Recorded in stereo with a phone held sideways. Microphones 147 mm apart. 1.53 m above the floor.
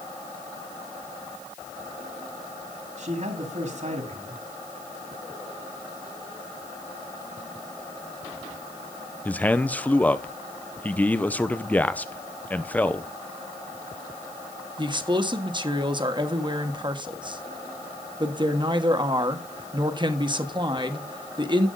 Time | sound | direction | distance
3.0 | a man speaking | 55° right (ahead or behind) | 3.5 m
9.2 | a man speaking | 10° left (ahead or behind) | 0.9 m
14.8 | a man speaking | 30° right (ahead or behind) | 1.5 m